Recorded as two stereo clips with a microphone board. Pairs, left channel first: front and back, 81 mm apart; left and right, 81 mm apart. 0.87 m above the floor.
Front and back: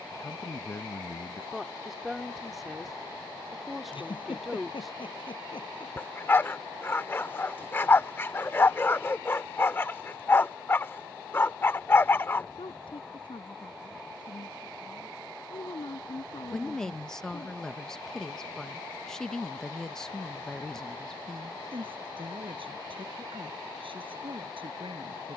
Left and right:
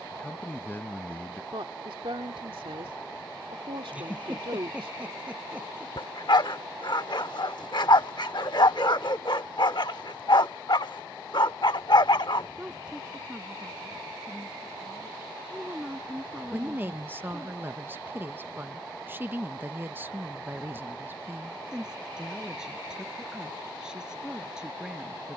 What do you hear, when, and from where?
0.1 s a man speaking: 35° left
1.5 s a woman speaking: 90° right
3.9 s a giggle: 15° right
6.0 s a dog barking: 65° left
12.6 s a woman speaking: 10° right
16.5 s a woman speaking: 75° right
21.7 s a woman speaking: 170° right